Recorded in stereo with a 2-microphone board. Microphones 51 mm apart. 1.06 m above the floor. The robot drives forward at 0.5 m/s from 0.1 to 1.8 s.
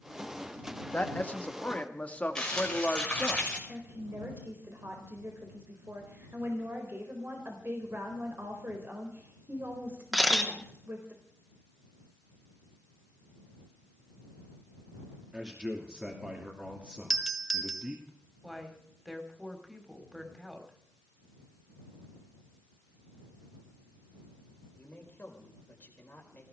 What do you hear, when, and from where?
0.9 s a man speaking: 35° left (ahead or behind), 1.9 m; by 3.4 s 25° left (ahead or behind), 2 m
2.4 s crumpling: 15° left (ahead or behind), 5.5 m
3.7 s a woman speaking: 50° right (ahead or behind), 4 m
10.1 s a camera shutter: 15° right (ahead or behind), 3 m
15.3 s a man speaking: 20° right (ahead or behind), 2.5 m
17.1 s a doorbell: 5° right (ahead or behind), 1.7 m
18.4 s a woman speaking: 5° right (ahead or behind), 4 m
24.8 s a man speaking: 30° left (ahead or behind), 5 m